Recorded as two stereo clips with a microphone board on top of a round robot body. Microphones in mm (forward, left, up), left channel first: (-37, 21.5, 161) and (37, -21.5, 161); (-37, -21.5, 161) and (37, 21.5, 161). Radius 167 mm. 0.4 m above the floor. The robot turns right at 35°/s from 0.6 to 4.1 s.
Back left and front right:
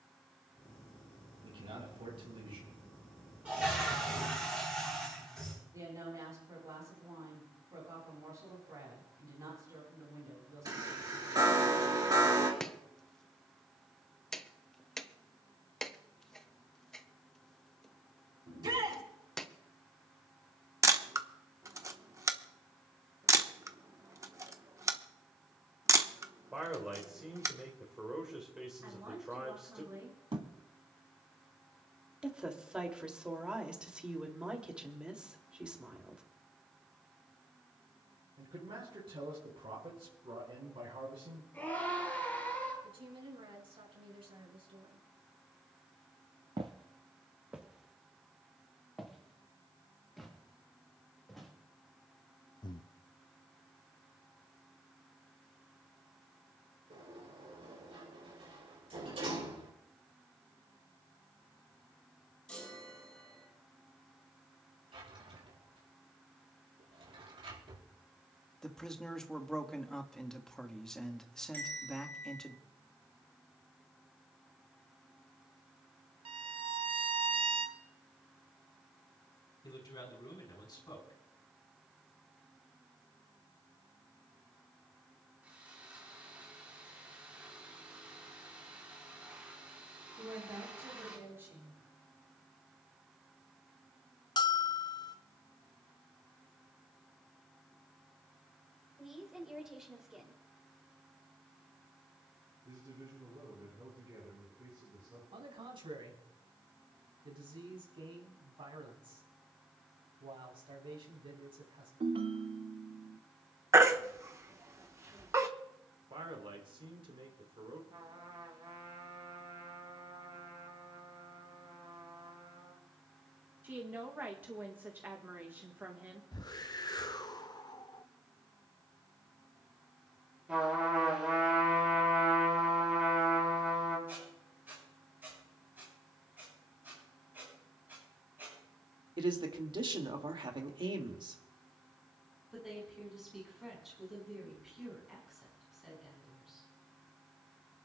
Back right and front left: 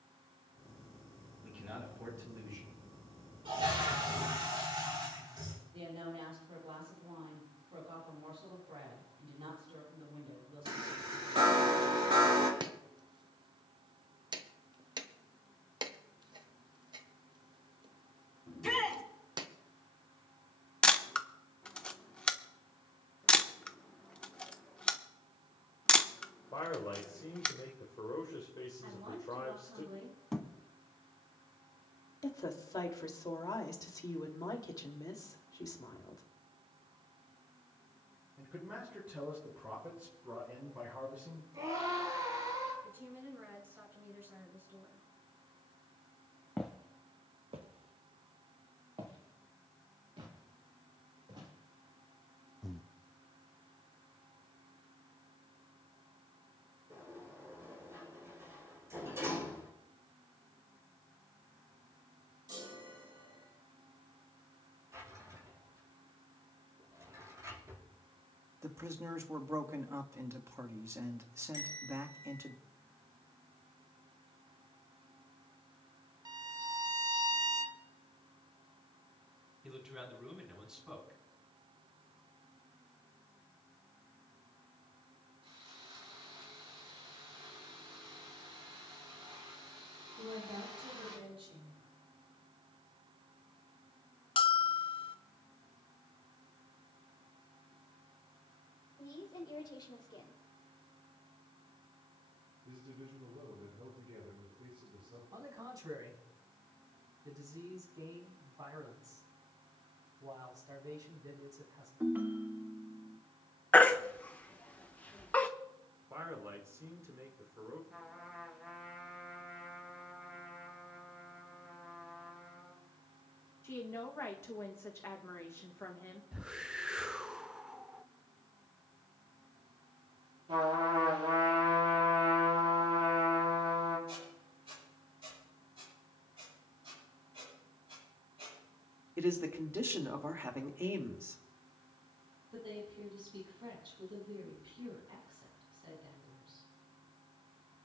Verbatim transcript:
We cannot afford to lose you. The unknown asked for a glass of wine, broke off a morsel of bread, and did not stir from the window. Wilson faced the door. Firelight seemed to make the ferocious faces of the tribe still. It's a sight for sore eyes to see you in my kitchen, miss, she smiled. And could Master tell us the profits brought in by harvesting? The two men in red stopped on either side of this door. The prisoners were broken up into parties and sent back into... He looked around the room and no one spoke. He went back to the bedchamber. Fleas and irritation of skin. His divisional rubber had held together in the face of the suffering. On the contrary, the disease gained virulence, while starvation did its accustomed. Firelight seemed to make the ferocious... She had no right to win such admiration from him. It is the condition of our having aims. But they appear to speak French with a very pure accent, said Danvers.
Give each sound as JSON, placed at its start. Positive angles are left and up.
{"t": 1.4, "sound": "a man speaking", "azimuth_deg": -55, "distance_m": 7.0}
{"t": 3.5, "sound": "a toilet flushing", "azimuth_deg": 45, "distance_m": 9.5}
{"t": 5.7, "sound": "a woman speaking", "azimuth_deg": 20, "distance_m": 9.0}
{"t": 10.7, "sound": "a chime", "azimuth_deg": 15, "distance_m": 4.0}
{"t": 12.6, "sound": "chopping", "azimuth_deg": 65, "distance_m": 0.9}
{"t": 18.5, "sound": "a shout", "azimuth_deg": -65, "distance_m": 7.5}
{"t": 20.8, "sound": "a camera shutter", "azimuth_deg": -75, "distance_m": 1.3}
{"t": 26.5, "sound": "a man speaking", "azimuth_deg": -110, "distance_m": 3.0}
{"t": 28.8, "sound": "a woman speaking", "azimuth_deg": 30, "distance_m": 6.0}
{"t": 30.3, "sound": "a thud", "azimuth_deg": -65, "distance_m": 1.5}
{"t": 32.2, "sound": "a woman speaking", "azimuth_deg": -110, "distance_m": 2.5}
{"t": 38.4, "sound": "a man speaking", "azimuth_deg": -45, "distance_m": 4.5}
{"t": 41.5, "sound": "a scream", "azimuth_deg": 80, "distance_m": 9.5}
{"t": 42.8, "sound": "a woman speaking", "azimuth_deg": -35, "distance_m": 6.5}
{"t": 46.6, "sound": "footsteps", "azimuth_deg": -70, "distance_m": 0.5}
{"t": 52.6, "sound": "breathing", "azimuth_deg": 120, "distance_m": 0.6}
{"t": 56.9, "sound": "a sliding door", "azimuth_deg": -30, "distance_m": 6.5}
{"t": 62.5, "sound": "a chime", "azimuth_deg": 70, "distance_m": 10.0}
{"t": 64.9, "sound": "a drawer", "azimuth_deg": -25, "distance_m": 5.5}
{"t": 68.6, "sound": "a man speaking", "azimuth_deg": 70, "distance_m": 1.5}
{"t": 71.5, "sound": "a bell", "azimuth_deg": 80, "distance_m": 9.0}
{"t": 76.2, "sound": "a violin", "azimuth_deg": -15, "distance_m": 0.5}
{"t": 79.6, "sound": "a man speaking", "azimuth_deg": 115, "distance_m": 4.0}
{"t": 85.4, "sound": "sawing", "azimuth_deg": 45, "distance_m": 5.5}
{"t": 90.2, "sound": "a woman speaking", "azimuth_deg": 35, "distance_m": 8.5}
{"t": 94.4, "sound": "a bell", "azimuth_deg": -170, "distance_m": 0.7}
{"t": 99.0, "sound": "a woman speaking", "azimuth_deg": -110, "distance_m": 3.5}
{"t": 102.7, "sound": "a man speaking", "azimuth_deg": 30, "distance_m": 9.5}
{"t": 105.3, "sound": "a man speaking", "azimuth_deg": -15, "distance_m": 5.5}
{"t": 112.0, "sound": "a ringtone", "azimuth_deg": -40, "distance_m": 0.6}
{"t": 113.7, "sound": "a baby crying", "azimuth_deg": -80, "distance_m": 1.4}
{"t": 116.1, "sound": "a man speaking", "azimuth_deg": -25, "distance_m": 3.5}
{"t": 117.9, "sound": "a trumpet", "azimuth_deg": -55, "distance_m": 3.0}
{"t": 123.6, "sound": "a woman speaking", "azimuth_deg": -95, "distance_m": 1.5}
{"t": 126.3, "sound": "a whoosh", "azimuth_deg": 110, "distance_m": 0.8}
{"t": 130.5, "sound": "a trumpet", "azimuth_deg": 50, "distance_m": 5.5}
{"t": 134.1, "sound": "a squeak", "azimuth_deg": 40, "distance_m": 7.5}
{"t": 139.2, "sound": "a man speaking", "azimuth_deg": -30, "distance_m": 2.0}
{"t": 142.5, "sound": "a woman speaking", "azimuth_deg": 55, "distance_m": 8.0}